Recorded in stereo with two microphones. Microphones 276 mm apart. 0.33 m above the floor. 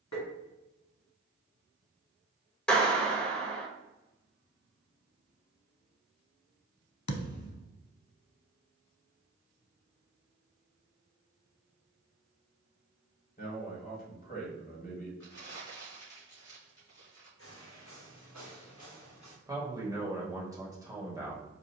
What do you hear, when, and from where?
0.1 s tapping: 65° left (ahead or behind), 1.7 m
2.7 s a clap: 5° left (ahead or behind), 0.9 m
7.1 s a thud: 85° left, 0.5 m
13.4 s a man speaking: 35° left (ahead or behind), 1.4 m
15.2 s crumpling: 60° left (ahead or behind), 1.9 m
17.4 s footsteps: 55° left (ahead or behind), 1.1 m; by 19.4 s 75° left (ahead or behind), 2.5 m
19.5 s a man speaking: 10° right (ahead or behind), 1.1 m